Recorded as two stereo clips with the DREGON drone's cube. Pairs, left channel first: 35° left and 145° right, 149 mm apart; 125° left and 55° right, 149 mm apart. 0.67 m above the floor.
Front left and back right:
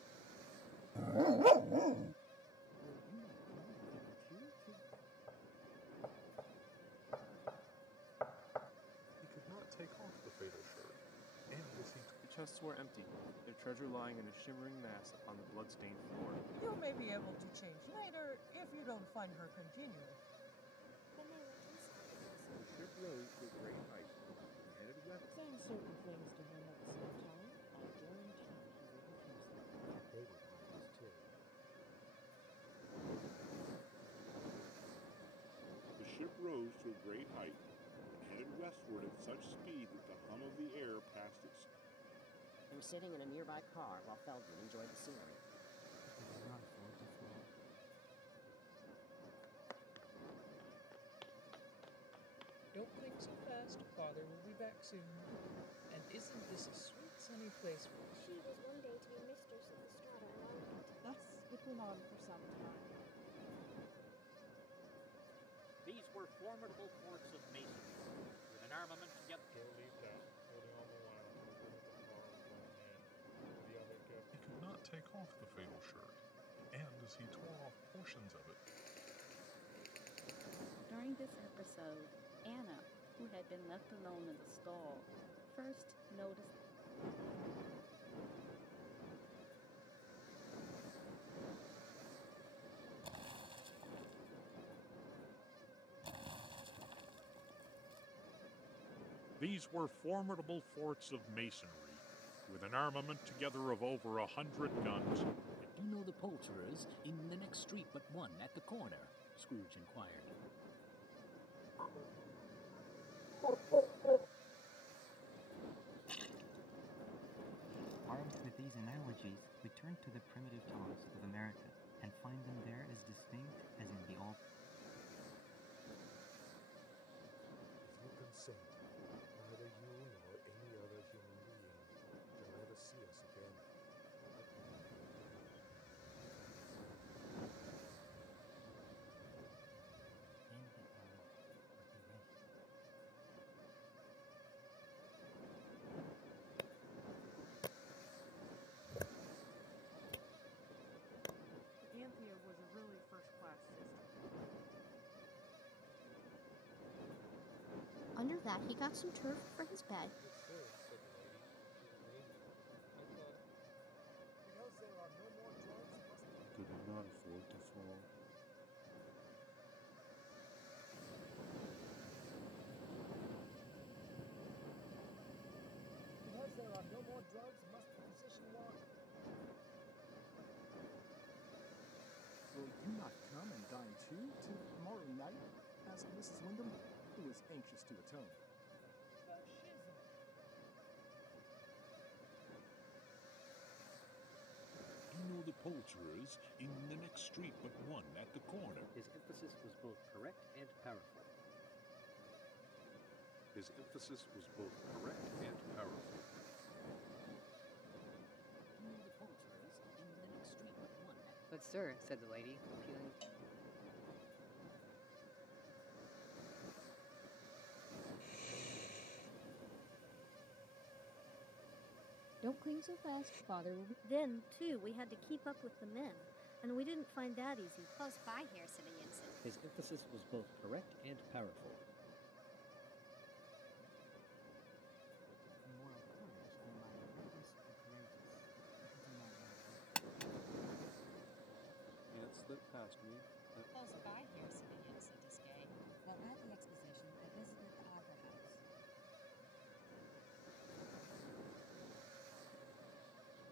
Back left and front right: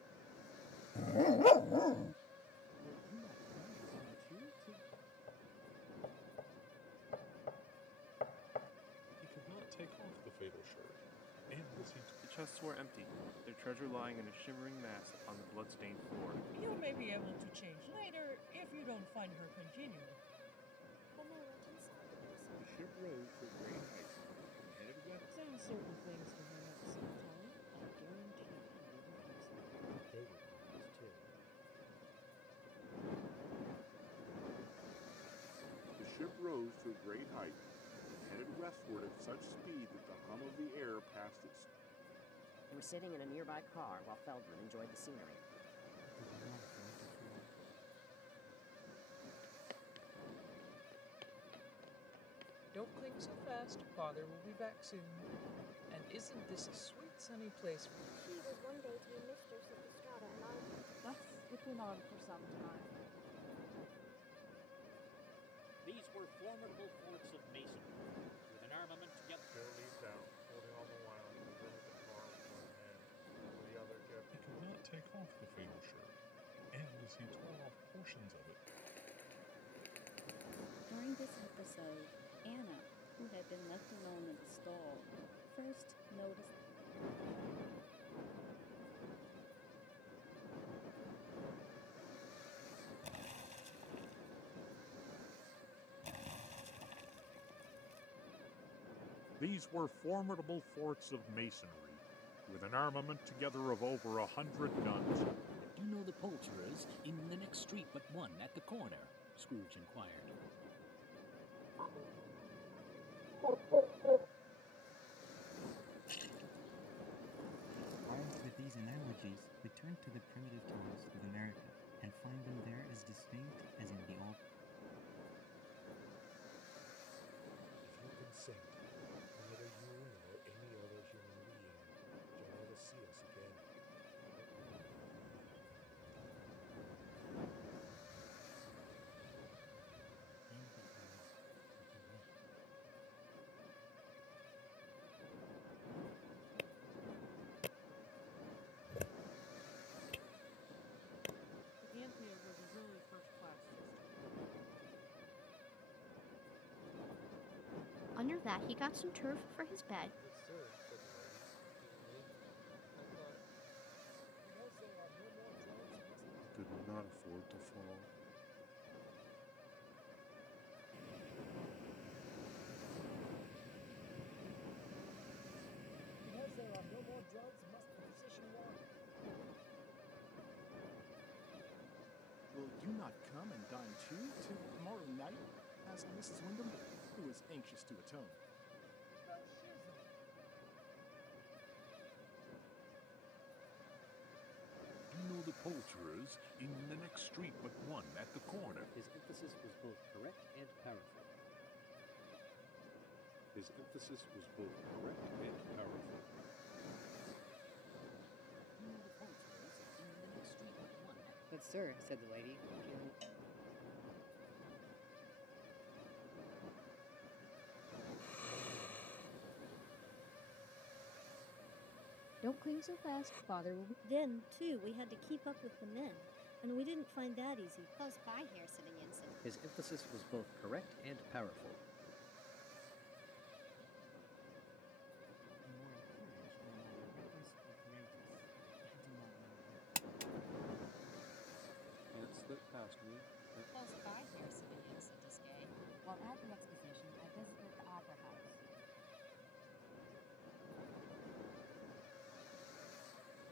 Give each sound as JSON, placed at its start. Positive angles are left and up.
{"t": 0.9, "sound": "a dog barking", "azimuth_deg": 150}
{"t": 2.8, "sound": "a man speaking", "azimuth_deg": 35}
{"t": 4.9, "sound": "knocking", "azimuth_deg": 110}
{"t": 9.2, "sound": "a man speaking", "azimuth_deg": 145}
{"t": 12.2, "sound": "a man speaking", "azimuth_deg": 10}
{"t": 16.5, "sound": "a woman speaking", "azimuth_deg": -30}
{"t": 21.2, "sound": "a woman speaking", "azimuth_deg": -110}
{"t": 22.6, "sound": "a man speaking", "azimuth_deg": -35}
{"t": 25.3, "sound": "a woman speaking", "azimuth_deg": -20}
{"t": 30.0, "sound": "a man speaking", "azimuth_deg": 155}
{"t": 36.0, "sound": "a man speaking", "azimuth_deg": -120}
{"t": 42.7, "sound": "a man speaking", "azimuth_deg": 70}
{"t": 46.1, "sound": "a man speaking", "azimuth_deg": 100}
{"t": 49.4, "sound": "footsteps", "azimuth_deg": -35}
{"t": 52.7, "sound": "a woman speaking", "azimuth_deg": 35}
{"t": 58.0, "sound": "a woman speaking", "azimuth_deg": 25}
{"t": 61.0, "sound": "a woman speaking", "azimuth_deg": -135}
{"t": 65.8, "sound": "a man speaking", "azimuth_deg": 115}
{"t": 69.5, "sound": "a man speaking", "azimuth_deg": 25}
{"t": 74.3, "sound": "a man speaking", "azimuth_deg": -60}
{"t": 78.7, "sound": "a bird", "azimuth_deg": 45}
{"t": 80.9, "sound": "a woman speaking", "azimuth_deg": 130}
{"t": 93.0, "sound": "an explosion", "azimuth_deg": -90}
{"t": 99.4, "sound": "a man speaking", "azimuth_deg": 120}
{"t": 105.8, "sound": "a man speaking", "azimuth_deg": -15}
{"t": 111.8, "sound": "a bird", "azimuth_deg": -10}
{"t": 116.1, "sound": "a splash", "azimuth_deg": 115}
{"t": 118.1, "sound": "a man speaking", "azimuth_deg": -45}
{"t": 127.8, "sound": "a man speaking", "azimuth_deg": -30}
{"t": 134.5, "sound": "a camera shutter", "azimuth_deg": -20}
{"t": 140.5, "sound": "a man speaking", "azimuth_deg": 110}
{"t": 146.6, "sound": "a clap", "azimuth_deg": 95}
{"t": 151.8, "sound": "a woman speaking", "azimuth_deg": 150}
{"t": 158.2, "sound": "a woman speaking", "azimuth_deg": 15}
{"t": 160.2, "sound": "a man speaking", "azimuth_deg": 70}
{"t": 164.4, "sound": "a man speaking", "azimuth_deg": -75}
{"t": 166.4, "sound": "a man speaking", "azimuth_deg": -140}
{"t": 170.9, "sound": "a hiss", "azimuth_deg": -20}
{"t": 176.2, "sound": "a man speaking", "azimuth_deg": 155}
{"t": 182.5, "sound": "a man speaking", "azimuth_deg": 30}
{"t": 189.3, "sound": "a woman speaking", "azimuth_deg": 60}
{"t": 195.1, "sound": "a man speaking", "azimuth_deg": 20}
{"t": 198.9, "sound": "a man speaking", "azimuth_deg": 115}
{"t": 203.6, "sound": "a man speaking", "azimuth_deg": -55}
{"t": 208.8, "sound": "a man speaking", "azimuth_deg": 80}
{"t": 211.5, "sound": "a man speaking", "azimuth_deg": -50}
{"t": 213.2, "sound": "a cowbell", "azimuth_deg": -15}
{"t": 218.2, "sound": "snoring", "azimuth_deg": 45}
{"t": 222.4, "sound": "a woman speaking", "azimuth_deg": 175}
{"t": 224.0, "sound": "a woman speaking", "azimuth_deg": -45}
{"t": 228.0, "sound": "a woman speaking", "azimuth_deg": -55}
{"t": 229.4, "sound": "a man speaking", "azimuth_deg": -150}
{"t": 235.7, "sound": "a man speaking", "azimuth_deg": 100}
{"t": 239.9, "sound": "crumpling", "azimuth_deg": -50}
{"t": 242.1, "sound": "a man speaking", "azimuth_deg": -10}
{"t": 243.7, "sound": "a woman speaking", "azimuth_deg": 80}
{"t": 246.0, "sound": "a woman speaking", "azimuth_deg": 25}